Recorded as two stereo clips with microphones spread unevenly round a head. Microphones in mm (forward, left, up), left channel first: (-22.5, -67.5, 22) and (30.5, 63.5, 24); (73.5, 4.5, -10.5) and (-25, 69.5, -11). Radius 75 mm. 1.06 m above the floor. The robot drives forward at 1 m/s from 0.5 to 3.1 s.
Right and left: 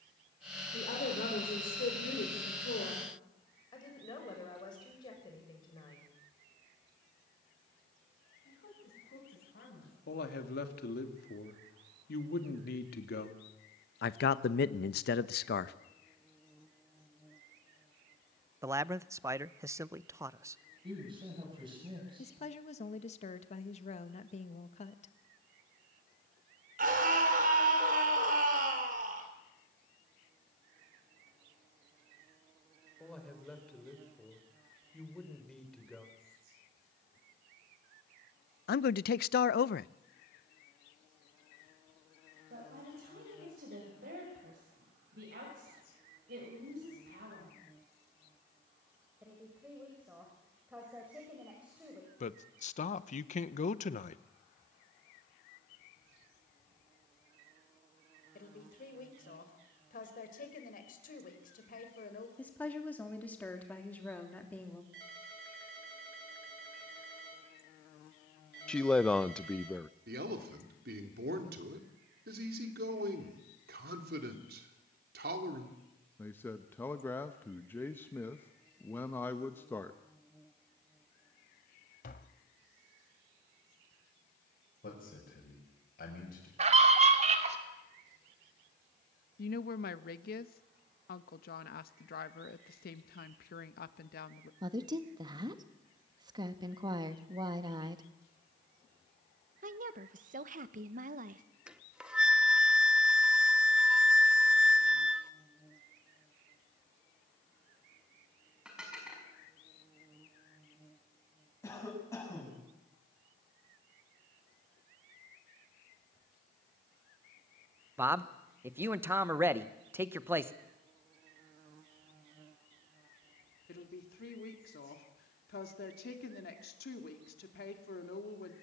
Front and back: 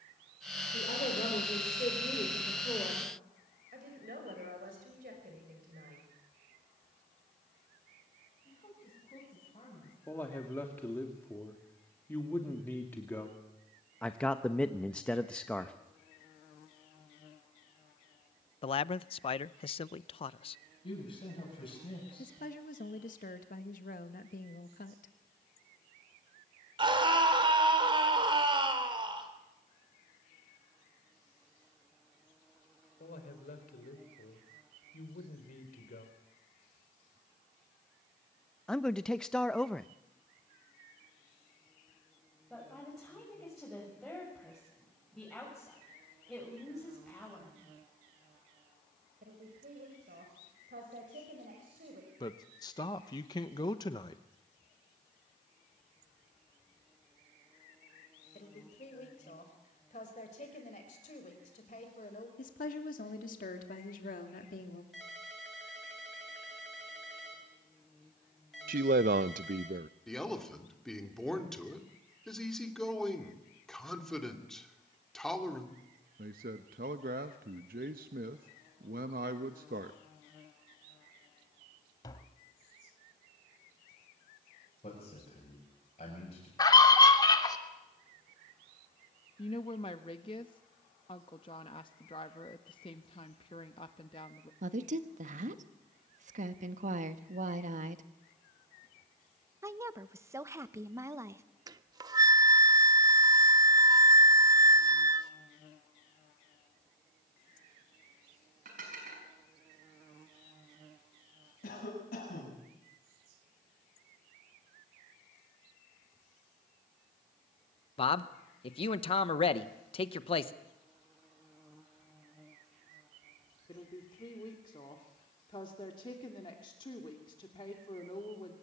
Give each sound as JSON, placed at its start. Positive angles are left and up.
{"t": 0.7, "sound": "a woman speaking", "azimuth_deg": -75, "distance_m": 4.5}
{"t": 3.7, "sound": "a woman speaking", "azimuth_deg": -175, "distance_m": 6.0}
{"t": 8.4, "sound": "a woman speaking", "azimuth_deg": -95, "distance_m": 6.5}
{"t": 10.1, "sound": "a man speaking", "azimuth_deg": -110, "distance_m": 2.5}
{"t": 14.0, "sound": "a man speaking", "azimuth_deg": -115, "distance_m": 0.8}
{"t": 18.6, "sound": "a man speaking", "azimuth_deg": 0, "distance_m": 0.5}
{"t": 20.8, "sound": "a man speaking", "azimuth_deg": 10, "distance_m": 6.5}
{"t": 22.2, "sound": "a woman speaking", "azimuth_deg": -70, "distance_m": 1.4}
{"t": 26.8, "sound": "a scream", "azimuth_deg": 100, "distance_m": 4.5}
{"t": 33.0, "sound": "a man speaking", "azimuth_deg": -25, "distance_m": 3.5}
{"t": 38.7, "sound": "a man speaking", "azimuth_deg": -120, "distance_m": 0.5}
{"t": 42.5, "sound": "a woman speaking", "azimuth_deg": 55, "distance_m": 6.5}
{"t": 49.2, "sound": "a woman speaking", "azimuth_deg": 150, "distance_m": 4.5}
{"t": 52.2, "sound": "a man speaking", "azimuth_deg": -95, "distance_m": 0.9}
{"t": 58.4, "sound": "a woman speaking", "azimuth_deg": -80, "distance_m": 4.0}
{"t": 62.4, "sound": "a woman speaking", "azimuth_deg": -35, "distance_m": 2.5}
{"t": 64.9, "sound": "a ringtone", "azimuth_deg": 55, "distance_m": 8.0}
{"t": 68.7, "sound": "a man speaking", "azimuth_deg": 165, "distance_m": 0.5}
{"t": 70.1, "sound": "a man speaking", "azimuth_deg": 55, "distance_m": 3.0}
{"t": 76.2, "sound": "a man speaking", "azimuth_deg": 170, "distance_m": 0.8}
{"t": 82.0, "sound": "tapping", "azimuth_deg": -90, "distance_m": 1.4}
{"t": 84.8, "sound": "a man speaking", "azimuth_deg": -85, "distance_m": 6.5}
{"t": 86.6, "sound": "a scream", "azimuth_deg": 25, "distance_m": 3.0}
{"t": 89.4, "sound": "a woman speaking", "azimuth_deg": -95, "distance_m": 1.1}
{"t": 94.6, "sound": "a woman speaking", "azimuth_deg": 130, "distance_m": 1.3}
{"t": 99.6, "sound": "a woman speaking", "azimuth_deg": 85, "distance_m": 1.0}
{"t": 101.7, "sound": "a flute", "azimuth_deg": 145, "distance_m": 0.6}
{"t": 108.7, "sound": "dishes clattering", "azimuth_deg": 150, "distance_m": 5.5}
{"t": 111.6, "sound": "a cough", "azimuth_deg": -40, "distance_m": 8.0}
{"t": 118.0, "sound": "a man speaking", "azimuth_deg": -5, "distance_m": 1.0}
{"t": 123.7, "sound": "a woman speaking", "azimuth_deg": -95, "distance_m": 2.0}